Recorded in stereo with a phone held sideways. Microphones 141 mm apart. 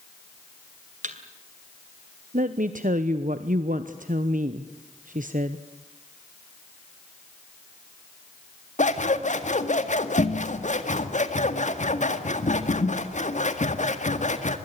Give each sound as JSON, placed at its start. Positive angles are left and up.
{"t": 1.0, "sound": "a thud", "side_deg": -65, "distance_m": 2.5}
{"t": 2.3, "sound": "a woman speaking", "side_deg": -70, "distance_m": 1.1}
{"t": 8.8, "sound": "scissors", "side_deg": 55, "distance_m": 1.9}